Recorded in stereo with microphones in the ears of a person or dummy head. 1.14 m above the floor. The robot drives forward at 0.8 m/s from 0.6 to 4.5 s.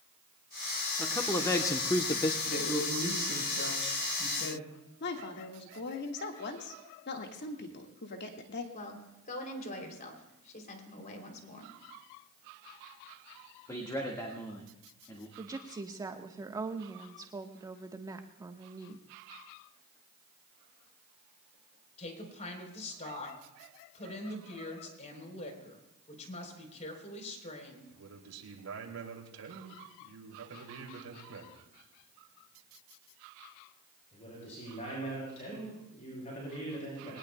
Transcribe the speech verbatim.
A couple of eggs improves the biscuit. They will release themselves, he said. My father was a boy himself once. Not like some people who forget that they... Well, go and enjoy yourself. She sent him away once more. But he dreaded that moment. And the gypsy sat with her own hands folded over the mat on her knee. Take a pint of the stock, put in the beards and the liquor, which must be carefully strained. You would have deceived nine men out of ten. You happen to be the tenth man. You would have deceived nine men out of ten. You happen to be the tenth man.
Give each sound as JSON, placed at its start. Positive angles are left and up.
{"t": 1.0, "sound": "a man speaking", "side_deg": 15, "distance_m": 1.0}
{"t": 2.5, "sound": "a woman speaking", "side_deg": 60, "distance_m": 5.5}
{"t": 5.0, "sound": "a woman speaking", "side_deg": 50, "distance_m": 1.7}
{"t": 8.7, "sound": "a woman speaking", "side_deg": 50, "distance_m": 3.0}
{"t": 13.7, "sound": "a man speaking", "side_deg": 15, "distance_m": 1.5}
{"t": 15.4, "sound": "a woman speaking", "side_deg": -20, "distance_m": 1.1}
{"t": 22.0, "sound": "a woman speaking", "side_deg": 45, "distance_m": 3.5}
{"t": 27.9, "sound": "a man speaking", "side_deg": -75, "distance_m": 2.5}
{"t": 34.1, "sound": "a man speaking", "side_deg": 45, "distance_m": 5.5}